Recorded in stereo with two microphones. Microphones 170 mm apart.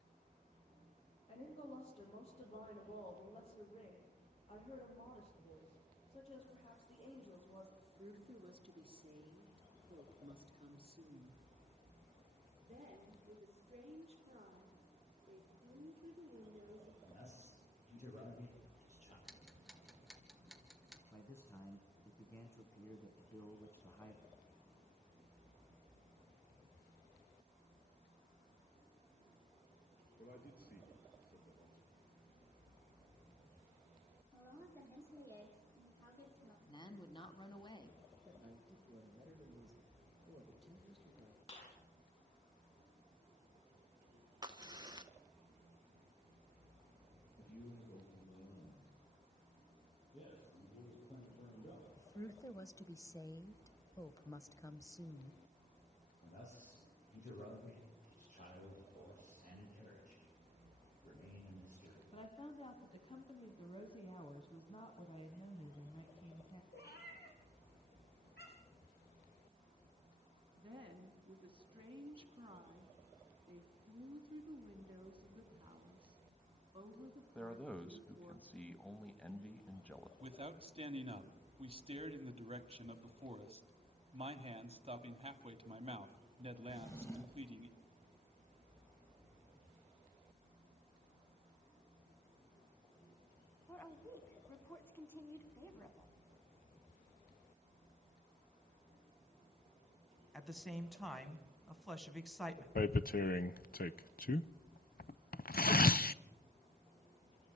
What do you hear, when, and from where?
1.3 s a woman speaking: 35° left (ahead or behind), 6.5 m
7.8 s a woman speaking: 35° right (ahead or behind), 4 m
12.6 s a woman speaking: 40° right (ahead or behind), 3.5 m
17.0 s a man speaking: 45° left (ahead or behind), 7 m
19.2 s ticking: 5° right (ahead or behind), 2.5 m
21.1 s a man speaking: 15° left (ahead or behind), 1.8 m
30.2 s a man speaking: 65° left (ahead or behind), 4.5 m
34.3 s a woman speaking: 15° left (ahead or behind), 6 m
36.7 s a woman speaking: 30° left (ahead or behind), 1.6 m
38.2 s a man speaking: centre (ahead or behind), 6.5 m
41.5 s a clap: 35° left (ahead or behind), 6 m
44.4 s a crack: 25° right (ahead or behind), 1.1 m
47.4 s a man speaking: 70° left (ahead or behind), 6 m
50.1 s a man speaking: 35° left (ahead or behind), 7 m
52.0 s a woman speaking: 20° left (ahead or behind), 0.9 m
56.2 s a man speaking: 50° left (ahead or behind), 7 m
62.1 s a woman speaking: 35° left (ahead or behind), 1.9 m
66.7 s a cat meowing: 80° left, 4 m
70.6 s a woman speaking: 30° right (ahead or behind), 3 m
77.3 s a man speaking: 5° left (ahead or behind), 1.0 m
80.2 s a man speaking: 35° right (ahead or behind), 1.5 m
86.7 s a drawer: 15° left (ahead or behind), 1.9 m
93.7 s a woman speaking: 15° left (ahead or behind), 2 m
100.3 s a man speaking: 5° left (ahead or behind), 1.8 m
102.8 s tearing paper: 60° left (ahead or behind), 0.5 m